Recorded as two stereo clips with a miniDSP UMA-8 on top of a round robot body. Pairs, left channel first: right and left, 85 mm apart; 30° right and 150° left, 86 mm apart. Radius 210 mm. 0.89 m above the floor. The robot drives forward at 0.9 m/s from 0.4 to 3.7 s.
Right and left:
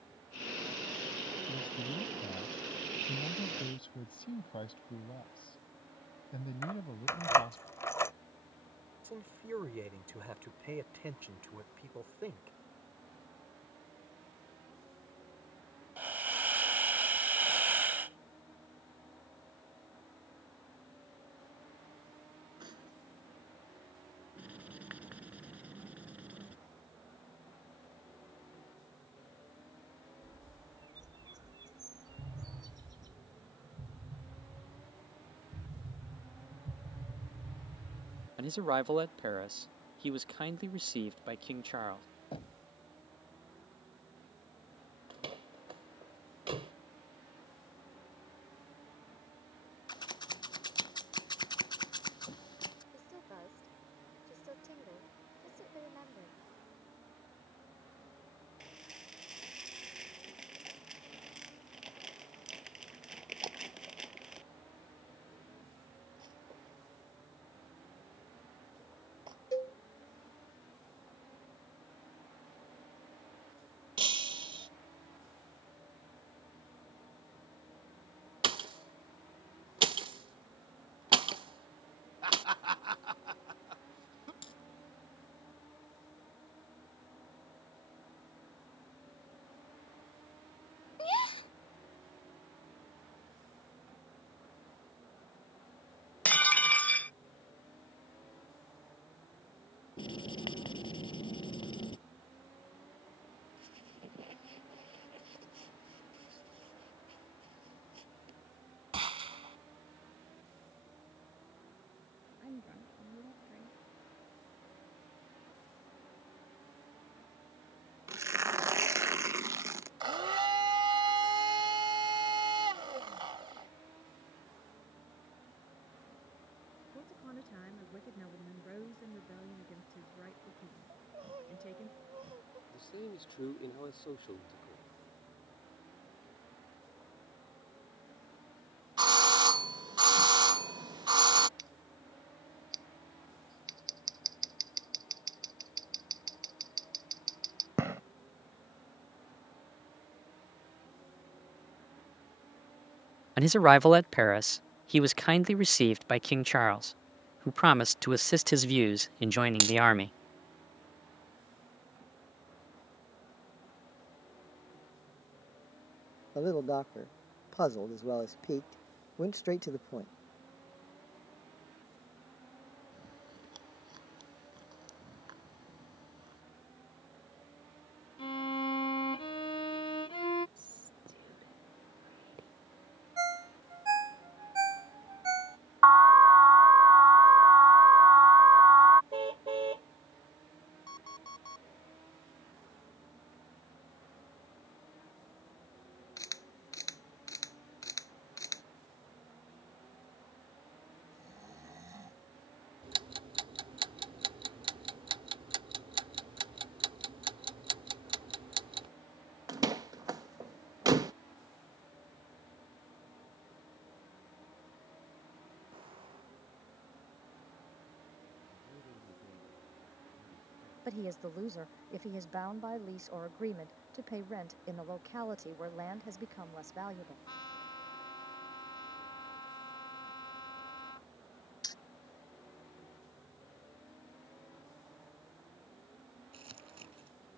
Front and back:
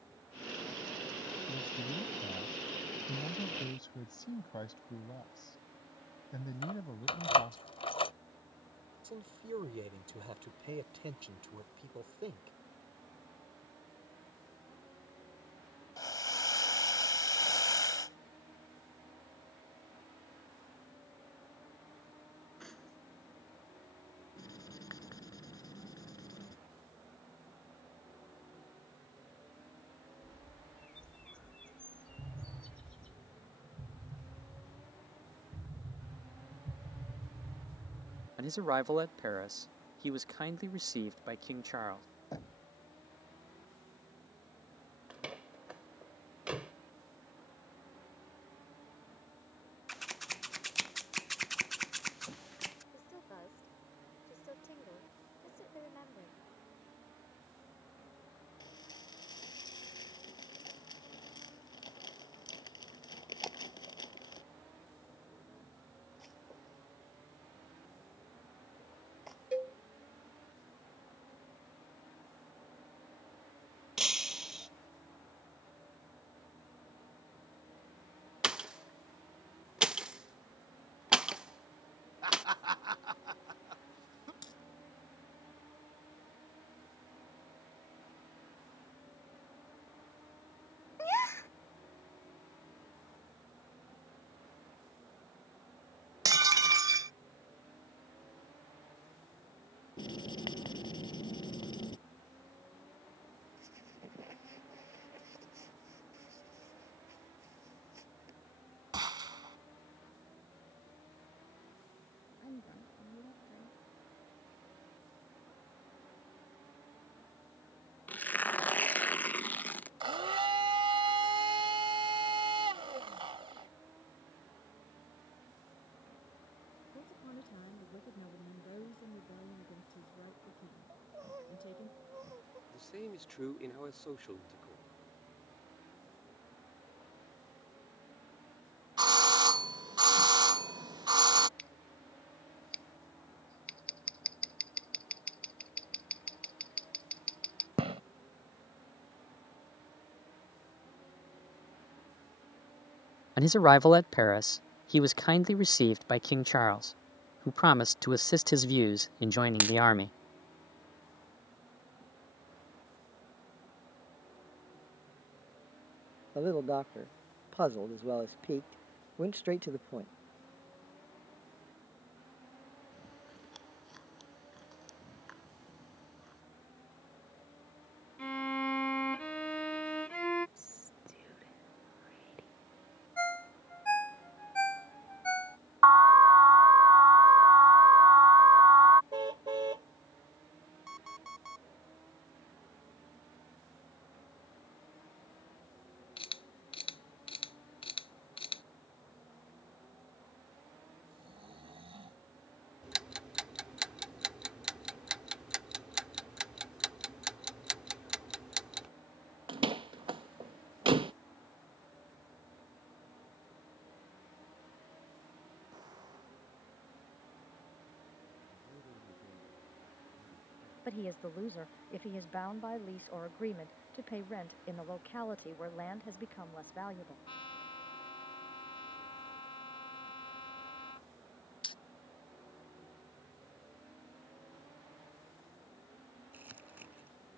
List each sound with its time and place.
1.5 s a man speaking: 60° right; by 7.6 s 70° right
6.6 s keys jangling: 30° right
9.0 s a man speaking: 160° left
16.0 s a hiss: 20° left
22.6 s cutlery clinking: 55° left
24.4 s writing: 15° left
30.2 s a bird: 45° left
32.2 s an explosion: 110° left
38.4 s a man speaking: 110° left
42.3 s knocking: 80° right
45.1 s a door slam: 70° left
49.9 s scissors: 120° right
52.9 s a woman speaking: 30° left
58.6 s dishes clattering: 5° left
63.4 s a splash: 60° left
69.5 s a cowbell: 135° right
74.0 s breaking glass: 65° left
78.4 s a pop: 70° left
82.2 s laughter: 115° left
84.4 s a dropped coin: 70° right
91.0 s a gasp: 90° right
96.2 s dishes clattering: 165° right
100.0 s writing: 65° right
103.6 s a squeak: 95° left
108.9 s a gunshot: 110° left
112.4 s a woman speaking: 20° left
118.1 s tearing paper: 35° left
120.0 s a blender: 125° left
126.9 s a woman speaking: 10° right
130.9 s crying: 95° left
132.7 s a man speaking: 115° right
139.0 s a doorbell: 120° left
141.6 s scissors: 45° left
147.8 s a gunshot: 150° left
153.4 s a man speaking: straight ahead
159.6 s a dropped coin: 75° left
166.3 s a man speaking: 145° right
172.9 s chewing: 55° left
178.2 s a violin: 105° right
180.6 s whispering: 70° left
183.2 s a ringtone: 45° left
185.8 s an alarm: 130° left
189.1 s a car horn: 110° left
190.9 s an alarm clock: 130° right
196.2 s a camera shutter: 35° right
201.1 s snoring: 145° left
202.8 s ticking: 70° left
209.5 s a door slam: 135° left
215.7 s an explosion: 110° left
218.5 s a man speaking: 120° left
220.8 s a woman speaking: 40° left
227.3 s a trumpet: 50° right
231.6 s keys jangling: 45° right
236.3 s crumpling: 80° left